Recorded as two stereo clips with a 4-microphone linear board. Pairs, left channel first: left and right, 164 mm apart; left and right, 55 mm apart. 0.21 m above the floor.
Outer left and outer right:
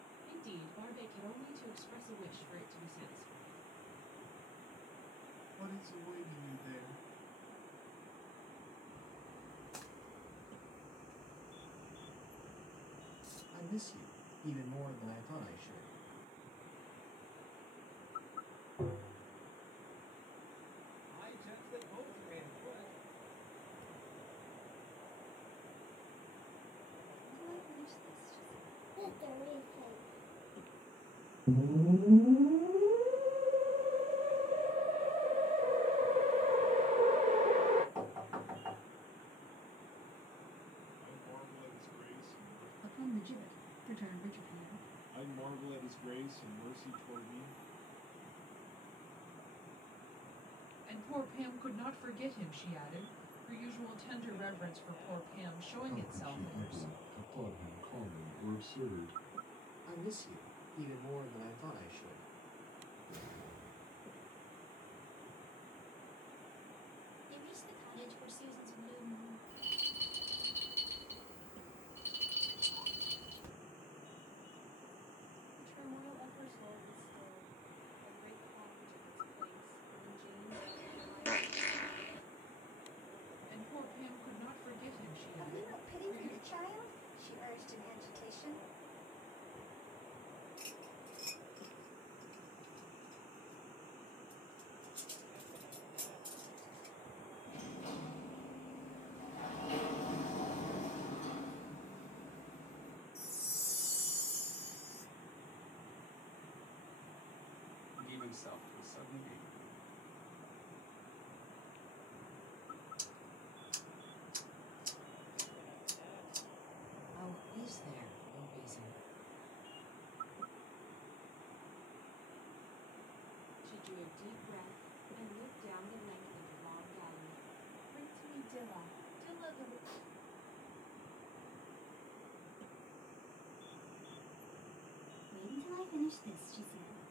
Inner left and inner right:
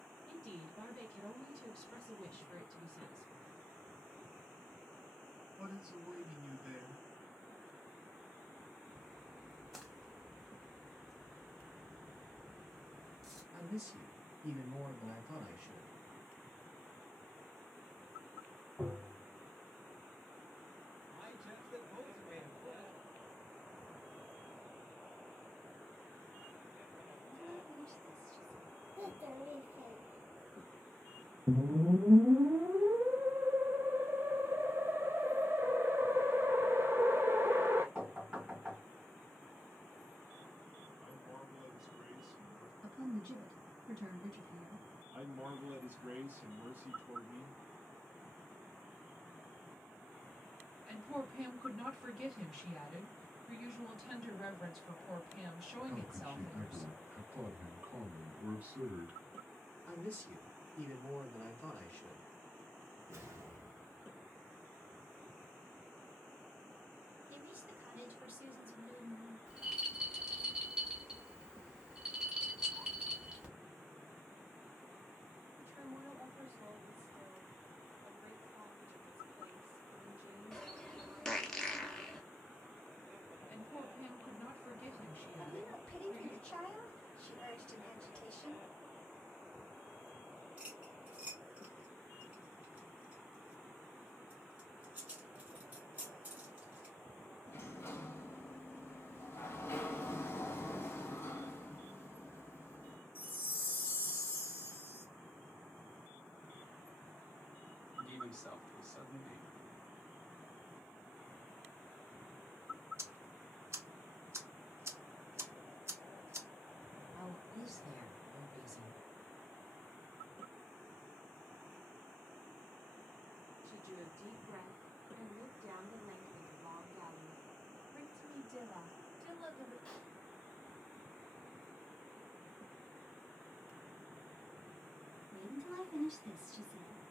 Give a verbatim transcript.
Indeed, Barbaik had only to express a wish for it to be satisfied. What is awaiting you there? I miss you, even more than I thought I should. I judge that both ran foot. How do I finish this? Just get the replay. Upon the gibbet, returned Richard Hale. I marvel at his grace and mercy toward me. And poor Pam could not forget him, she added, her usual tender reverence for poor Pam showing How itself in her song. A thought him common or absurd. I miss you, even more than I thought I should. They reached the cottage where Susan's room. Himself to a sudden anger. Oh, is there no reason? She drew a deep breath and looked down the length of the long gallery. Bring to me Dilla. Dilla the... Wait until I finish this, she said.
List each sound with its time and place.
0.3 s a woman speaking: 10° left (ahead or behind), 1.3 m
5.6 s a man speaking: 15° right (ahead or behind), 1.0 m
8.9 s a splash: centre (ahead or behind), 0.9 m
13.5 s a man speaking: 15° right (ahead or behind), 1.2 m
18.8 s tapping: 10° left (ahead or behind), 1.4 m
21.1 s a man speaking: 10° right (ahead or behind), 1.0 m
27.0 s a woman speaking: 20° left (ahead or behind), 1.2 m
29.0 s a child speaking: 35° right (ahead or behind), 0.8 m
31.5 s a whoosh: 45° right (ahead or behind), 0.6 m
38.0 s knocking: 15° right (ahead or behind), 1.6 m
41.0 s a man speaking: 5° right (ahead or behind), 1.1 m
42.8 s a woman speaking: 10° left (ahead or behind), 1.6 m
45.1 s a man speaking: 35° right (ahead or behind), 1.3 m
50.9 s a woman speaking: centre (ahead or behind), 1.5 m
55.9 s a man speaking: 30° right (ahead or behind), 1.7 m
59.9 s a man speaking: 25° left (ahead or behind), 1.4 m
63.0 s a whoosh: 60° right (ahead or behind), 0.9 m
67.3 s a woman speaking: 40° right (ahead or behind), 1.9 m
69.5 s a rattle: 15° right (ahead or behind), 1.0 m
75.6 s a woman speaking: 35° right (ahead or behind), 1.3 m
80.5 s a bird: 10° left (ahead or behind), 0.7 m
83.5 s a woman speaking: 30° left (ahead or behind), 1.7 m
85.4 s a woman speaking: 20° left (ahead or behind), 1.6 m
90.6 s cutlery clinking: 30° right (ahead or behind), 1.4 m
97.5 s a sliding door: 45° left (ahead or behind), 0.6 m
103.2 s a chime: 35° left (ahead or behind), 0.8 m
108.0 s a man speaking: 15° left (ahead or behind), 1.2 m
113.0 s ticking: 55° right (ahead or behind), 0.6 m
117.2 s a woman speaking: centre (ahead or behind), 1.8 m
123.6 s a woman speaking: 45° right (ahead or behind), 1.3 m
127.9 s a woman speaking: 10° left (ahead or behind), 1.2 m
129.8 s a pop: 15° left (ahead or behind), 0.9 m
135.3 s a woman speaking: 5° left (ahead or behind), 1.8 m